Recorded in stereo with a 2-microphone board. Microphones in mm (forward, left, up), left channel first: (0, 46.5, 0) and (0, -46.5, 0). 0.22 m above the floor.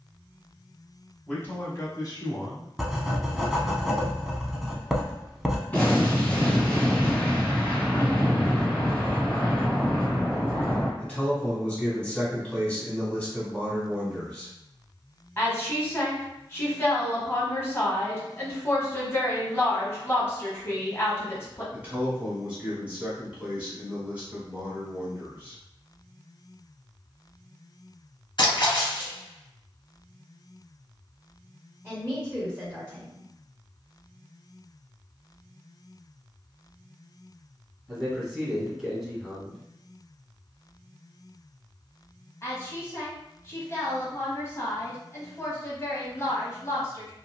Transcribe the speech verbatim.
Wait till I've got this shoe on. The telephone was given second place in the list of modern wonders. As she sank, she fell upon her side and forced a very large lobster tree out of its place. The telephone was given second place in the list of modern wonders. And me too, said D'Artagnan. As they proceeded, Genji hummed. As she sank, she fell upon her side and forced a very large lobster tree.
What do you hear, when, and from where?
1.3 s a man speaking: 15° left (ahead or behind), 1.0 m; by 2.7 s 55° left (ahead or behind), 1.7 m
2.8 s writing: 5° right (ahead or behind), 0.6 m
5.7 s an explosion: 15° left (ahead or behind), 1.9 m
11.0 s a man speaking: 10° left (ahead or behind), 1.4 m
15.4 s a woman speaking: 25° left (ahead or behind), 1.2 m
21.7 s a man speaking: 15° right (ahead or behind), 1.5 m
28.4 s a splash: 55° left (ahead or behind), 1.4 m
31.8 s a woman speaking: 25° right (ahead or behind), 1.7 m
37.9 s a man speaking: 5° right (ahead or behind), 1.5 m
42.4 s a woman speaking: 30° left (ahead or behind), 1.1 m